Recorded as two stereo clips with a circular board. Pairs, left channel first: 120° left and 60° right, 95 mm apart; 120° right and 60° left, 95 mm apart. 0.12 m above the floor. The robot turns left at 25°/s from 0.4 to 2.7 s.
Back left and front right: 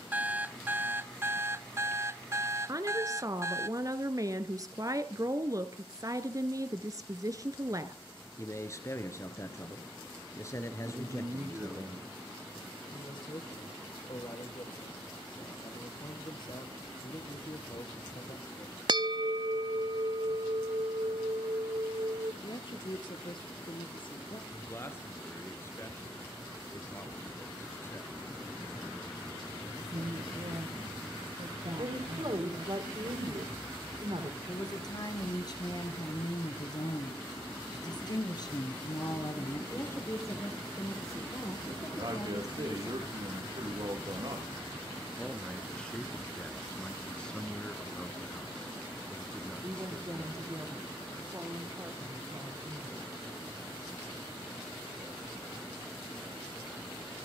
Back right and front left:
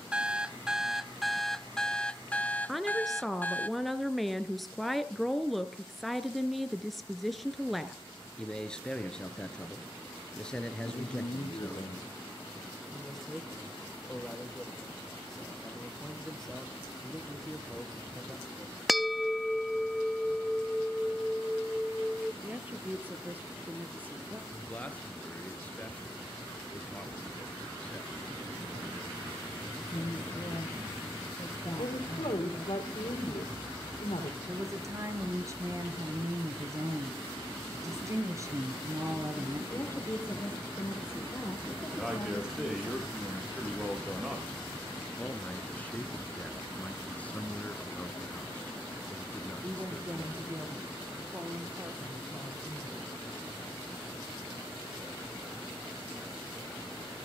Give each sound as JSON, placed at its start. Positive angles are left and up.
{"t": 0.1, "sound": "an alarm clock", "azimuth_deg": -10, "distance_m": 0.5}
{"t": 2.7, "sound": "a woman speaking", "azimuth_deg": -30, "distance_m": 1.4}
{"t": 8.4, "sound": "a man speaking", "azimuth_deg": 160, "distance_m": 2.5}
{"t": 10.8, "sound": "a man speaking", "azimuth_deg": -110, "distance_m": 3.0}
{"t": 12.9, "sound": "a man speaking", "azimuth_deg": 155, "distance_m": 4.0}
{"t": 18.9, "sound": "a bell", "azimuth_deg": -30, "distance_m": 0.6}
{"t": 22.4, "sound": "a woman speaking", "azimuth_deg": 130, "distance_m": 2.0}
{"t": 24.5, "sound": "a man speaking", "azimuth_deg": 170, "distance_m": 1.5}
{"t": 29.8, "sound": "a woman speaking", "azimuth_deg": -60, "distance_m": 4.5}
{"t": 31.8, "sound": "a woman speaking", "azimuth_deg": -95, "distance_m": 6.0}
{"t": 34.5, "sound": "a woman speaking", "azimuth_deg": 105, "distance_m": 2.5}
{"t": 39.7, "sound": "a woman speaking", "azimuth_deg": 175, "distance_m": 3.5}
{"t": 41.9, "sound": "a man speaking", "azimuth_deg": -25, "distance_m": 6.5}
{"t": 45.2, "sound": "a man speaking", "azimuth_deg": -170, "distance_m": 1.2}
{"t": 49.6, "sound": "a woman speaking", "azimuth_deg": -5, "distance_m": 3.5}